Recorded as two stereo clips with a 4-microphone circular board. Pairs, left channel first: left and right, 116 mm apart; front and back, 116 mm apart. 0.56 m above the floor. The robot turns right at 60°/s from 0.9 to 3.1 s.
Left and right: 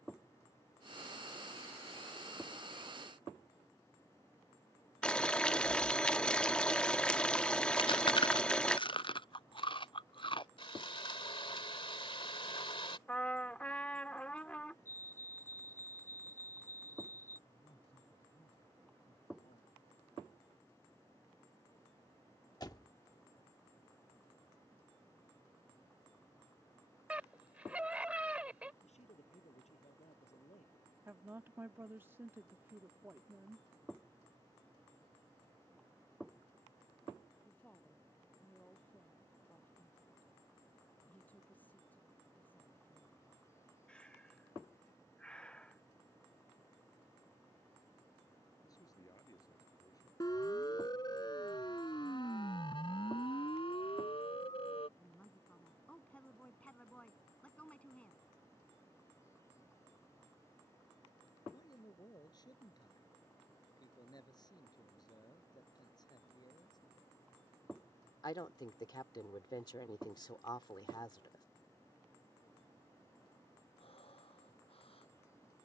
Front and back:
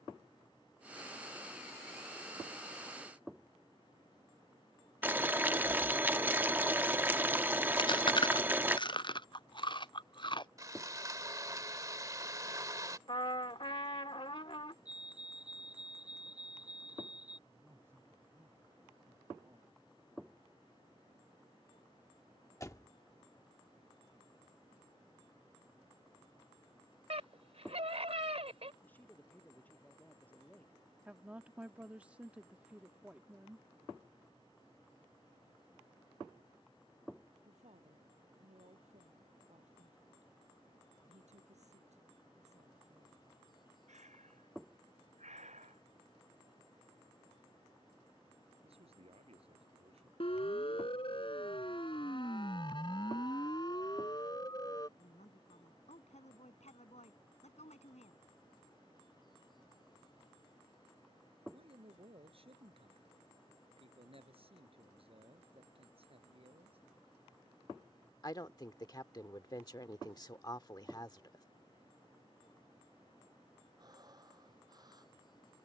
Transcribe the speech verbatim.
Have not my brothers scented the feet of white men? Your father and your old friend are entering. Can you take a seat beside me? This was the obvious explanation. And monkey farmer. Oh, peddler boy, peddler boy, let go my two hands. In the world shouldn't I? People never seem to observe that pets have ears. I don't think the captain would venture anything so awfully hazardous.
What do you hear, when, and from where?
5.0 s boiling: 150° left
7.8 s chewing: 45° left
10.6 s sawing: 125° left
13.1 s a trumpet: 15° left
14.8 s a fire alarm: 160° left
17.5 s a man speaking: 110° left
22.6 s a door slam: 50° left
27.1 s a scream: 165° right
28.8 s a man speaking: 75° left
31.1 s a woman speaking: 120° right
37.5 s a woman speaking: 165° left
43.9 s breathing: 170° left
48.6 s a man speaking: 150° left
50.2 s a siren: 35° left; by 54.9 s 55° left
55.0 s a woman speaking: 10° left
61.5 s a man speaking: 145° left
68.2 s a woman speaking: 45° left
73.8 s breathing: 125° left